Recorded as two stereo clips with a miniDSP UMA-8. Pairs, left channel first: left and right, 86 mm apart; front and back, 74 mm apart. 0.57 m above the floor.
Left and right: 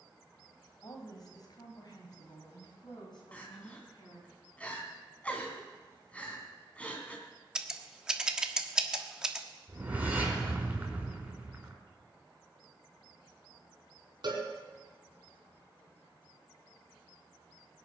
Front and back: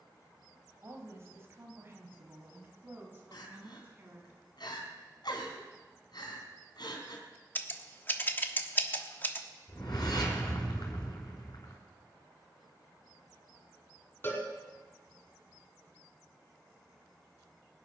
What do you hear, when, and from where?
0.8 s a woman speaking: 130° left, 3 m; by 4.3 s 115° left, 5.5 m
3.3 s crying: 15° left, 2.5 m
7.5 s scissors: 20° right, 1.1 m
9.7 s a whoosh: 20° right, 4.5 m
14.2 s a cowbell: 60° right, 5.5 m